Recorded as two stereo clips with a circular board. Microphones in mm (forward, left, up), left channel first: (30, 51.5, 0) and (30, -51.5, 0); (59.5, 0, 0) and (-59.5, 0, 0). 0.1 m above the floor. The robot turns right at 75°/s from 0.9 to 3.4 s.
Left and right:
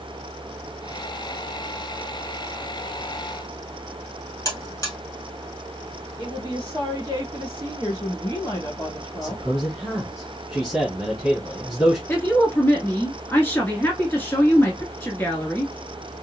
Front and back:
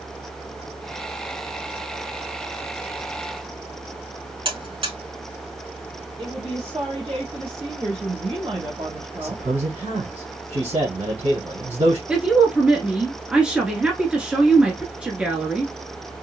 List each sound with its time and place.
4.5 s a buzzer: 145° left, 2.5 m
6.2 s a woman speaking: 155° left, 2.5 m
9.2 s a man speaking: 175° right, 1.9 m
12.1 s a woman speaking: 115° left, 1.1 m